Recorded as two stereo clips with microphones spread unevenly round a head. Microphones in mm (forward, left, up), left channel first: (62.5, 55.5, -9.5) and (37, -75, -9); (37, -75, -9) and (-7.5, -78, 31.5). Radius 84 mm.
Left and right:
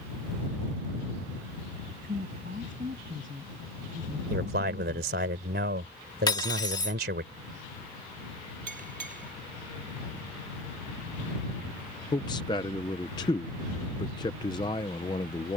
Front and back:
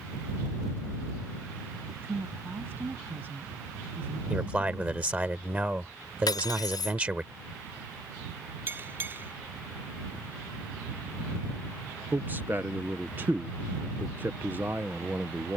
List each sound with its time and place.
2.0 s a woman speaking: 145° right
4.3 s a man speaking: 125° right
6.3 s cutlery clinking: 25° left
8.7 s a bell: 145° right
12.1 s a man speaking: 145° left